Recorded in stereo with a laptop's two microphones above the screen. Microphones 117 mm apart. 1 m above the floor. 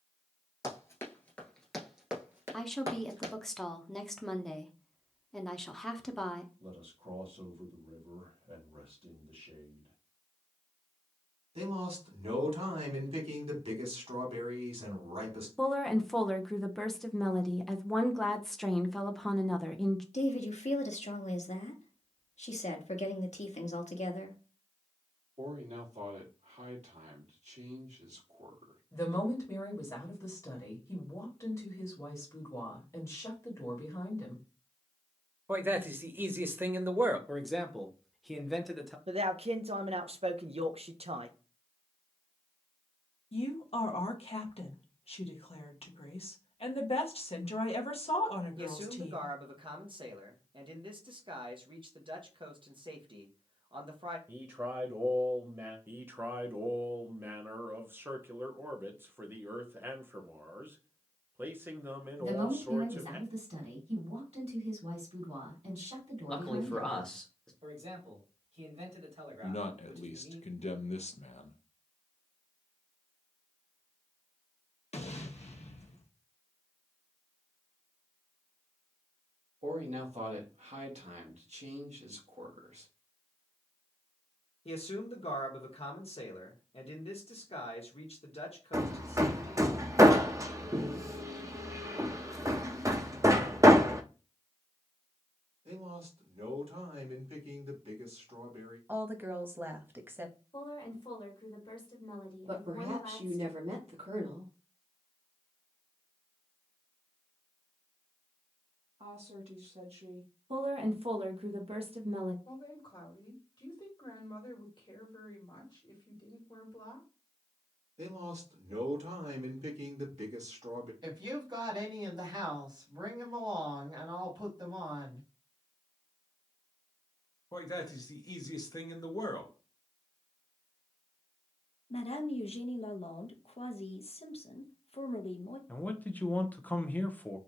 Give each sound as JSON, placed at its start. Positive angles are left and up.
{"t": 0.6, "sound": "running footsteps", "side_deg": 30, "distance_m": 1.1}
{"t": 2.5, "sound": "a woman speaking", "side_deg": 5, "distance_m": 0.8}
{"t": 6.6, "sound": "a man speaking", "side_deg": -55, "distance_m": 1.9}
{"t": 11.6, "sound": "a man speaking", "side_deg": -60, "distance_m": 2.0}
{"t": 15.6, "sound": "a woman speaking", "side_deg": 0, "distance_m": 0.5}
{"t": 20.1, "sound": "a woman speaking", "side_deg": 80, "distance_m": 1.1}
{"t": 25.4, "sound": "a man speaking", "side_deg": -75, "distance_m": 1.9}
{"t": 28.9, "sound": "a woman speaking", "side_deg": 25, "distance_m": 1.5}
{"t": 35.5, "sound": "a man speaking", "side_deg": -20, "distance_m": 0.9}
{"t": 37.3, "sound": "a man speaking", "side_deg": 0, "distance_m": 0.6}
{"t": 39.1, "sound": "a man speaking", "side_deg": -60, "distance_m": 0.6}
{"t": 43.3, "sound": "a woman speaking", "side_deg": 60, "distance_m": 0.8}
{"t": 48.6, "sound": "a man speaking", "side_deg": -45, "distance_m": 0.8}
{"t": 54.3, "sound": "a man speaking", "side_deg": -25, "distance_m": 1.1}
{"t": 55.9, "sound": "a man speaking", "side_deg": -20, "distance_m": 0.7}
{"t": 62.2, "sound": "a woman speaking", "side_deg": -65, "distance_m": 2.5}
{"t": 66.3, "sound": "a man speaking", "side_deg": 5, "distance_m": 1.1}
{"t": 67.6, "sound": "a man speaking", "side_deg": -70, "distance_m": 2.5}
{"t": 69.4, "sound": "a man speaking", "side_deg": 70, "distance_m": 0.6}
{"t": 74.9, "sound": "an explosion", "side_deg": 70, "distance_m": 0.8}
{"t": 79.6, "sound": "a man speaking", "side_deg": -70, "distance_m": 1.5}
{"t": 84.7, "sound": "a man speaking", "side_deg": 60, "distance_m": 1.2}
{"t": 88.7, "sound": "hammering", "side_deg": -25, "distance_m": 0.6}
{"t": 95.7, "sound": "a man speaking", "side_deg": -60, "distance_m": 2.0}
{"t": 98.9, "sound": "a woman speaking", "side_deg": -20, "distance_m": 1.0}
{"t": 100.5, "sound": "a woman speaking", "side_deg": 45, "distance_m": 1.5}
{"t": 102.5, "sound": "a woman speaking", "side_deg": -65, "distance_m": 1.4}
{"t": 109.0, "sound": "a woman speaking", "side_deg": -65, "distance_m": 1.6}
{"t": 110.5, "sound": "a woman speaking", "side_deg": -55, "distance_m": 1.1}
{"t": 112.5, "sound": "a woman speaking", "side_deg": 40, "distance_m": 1.5}
{"t": 118.0, "sound": "a man speaking", "side_deg": -75, "distance_m": 1.8}
{"t": 121.0, "sound": "a woman speaking", "side_deg": -40, "distance_m": 1.6}
{"t": 127.5, "sound": "a man speaking", "side_deg": 30, "distance_m": 0.9}
{"t": 131.9, "sound": "a woman speaking", "side_deg": 60, "distance_m": 0.7}
{"t": 135.7, "sound": "a man speaking", "side_deg": 15, "distance_m": 0.5}